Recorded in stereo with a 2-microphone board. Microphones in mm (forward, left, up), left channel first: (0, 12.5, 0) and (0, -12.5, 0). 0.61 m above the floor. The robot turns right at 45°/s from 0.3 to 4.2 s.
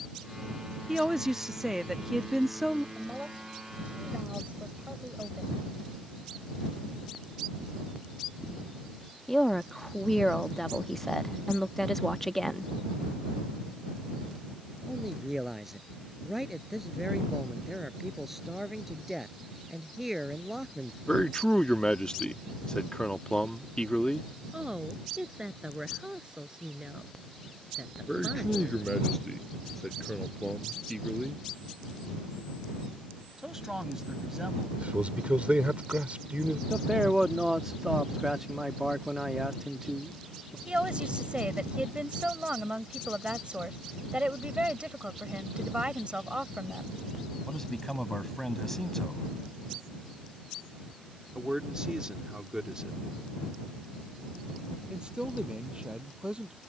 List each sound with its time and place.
0.9 s a woman speaking: 20° right (ahead or behind); by 2.9 s centre (ahead or behind)
3.0 s a woman speaking: 140° right; by 5.6 s 85° right
9.3 s a woman speaking: 15° left (ahead or behind)
14.9 s a man speaking: 15° right (ahead or behind)
21.1 s a man speaking: 35° left (ahead or behind)
24.5 s a woman speaking: 35° right (ahead or behind)
28.1 s a man speaking: 5° left (ahead or behind)
33.4 s a man speaking: 25° right (ahead or behind)
34.8 s a man speaking: 65° right (ahead or behind)
36.7 s a man speaking: 15° right (ahead or behind)
40.7 s a woman speaking: 55° right (ahead or behind)
47.5 s a man speaking: 10° left (ahead or behind)
51.4 s a man speaking: 30° right (ahead or behind)
54.9 s a man speaking: 40° right (ahead or behind)